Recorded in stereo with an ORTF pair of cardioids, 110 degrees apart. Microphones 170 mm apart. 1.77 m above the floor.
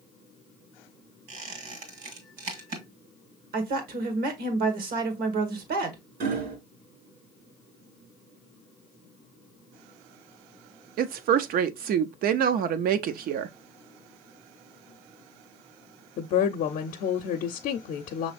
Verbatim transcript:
I thought to have met him by the side of my brother's bed. It's first-rate soup. They know how to make it here. The bird woman told her distinctly to lock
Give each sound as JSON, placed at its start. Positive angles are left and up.
{"t": 1.3, "sound": "a squeak", "azimuth_deg": -65, "distance_m": 2.5}
{"t": 3.5, "sound": "a woman speaking", "azimuth_deg": -70, "distance_m": 1.6}
{"t": 6.2, "sound": "hammering", "azimuth_deg": -60, "distance_m": 2.0}
{"t": 11.0, "sound": "a woman speaking", "azimuth_deg": -70, "distance_m": 0.7}
{"t": 16.2, "sound": "a woman speaking", "azimuth_deg": 60, "distance_m": 0.6}